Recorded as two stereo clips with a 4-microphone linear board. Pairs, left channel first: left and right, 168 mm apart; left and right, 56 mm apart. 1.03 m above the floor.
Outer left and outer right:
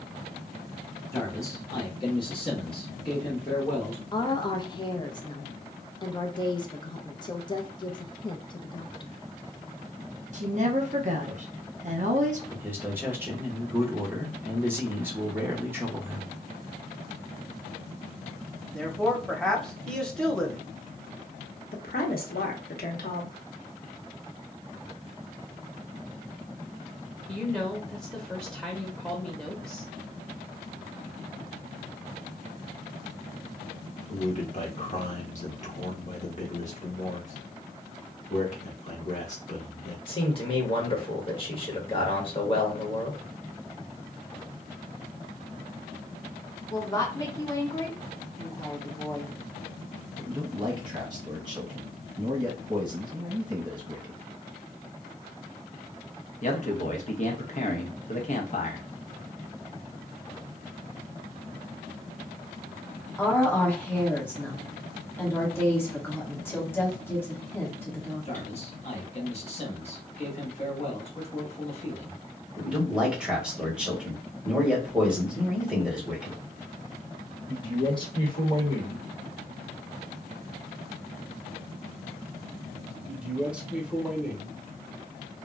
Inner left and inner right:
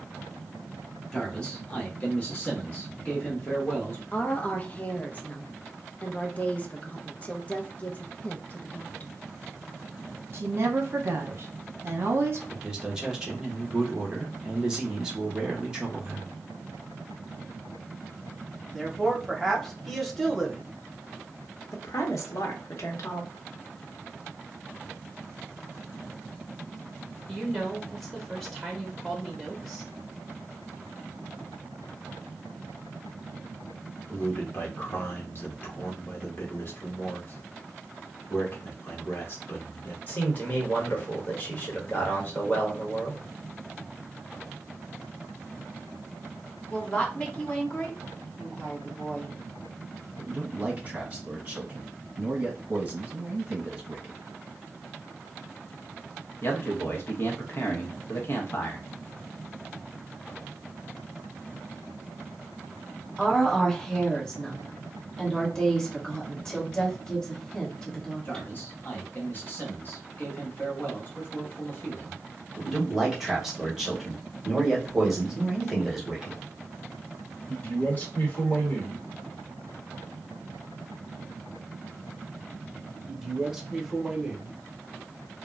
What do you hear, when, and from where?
1.1 s a man speaking: 15° left (ahead or behind), 1.0 m; by 4.0 s 25° left (ahead or behind), 1.3 m
4.1 s a woman speaking: 25° left (ahead or behind), 0.6 m
10.3 s a woman speaking: 45° right (ahead or behind), 0.8 m
12.5 s a man speaking: 15° right (ahead or behind), 0.8 m
18.7 s a man speaking: 5° left (ahead or behind), 0.8 m
21.7 s a woman speaking: 65° left (ahead or behind), 0.8 m
27.3 s a woman speaking: centre (ahead or behind), 0.7 m
34.1 s a man speaking: 45° left (ahead or behind), 0.8 m
40.1 s a man speaking: 35° left (ahead or behind), 1.2 m
46.7 s a woman speaking: 20° left (ahead or behind), 0.9 m
50.2 s a man speaking: 30° right (ahead or behind), 1.3 m
56.4 s a man speaking: 45° left (ahead or behind), 0.7 m
63.2 s a woman speaking: 15° left (ahead or behind), 1.2 m
68.2 s a man speaking: 40° left (ahead or behind), 1.3 m
72.6 s a man speaking: 5° right (ahead or behind), 1.2 m
77.5 s a man speaking: 30° left (ahead or behind), 1.2 m
83.1 s a man speaking: 5° right (ahead or behind), 0.8 m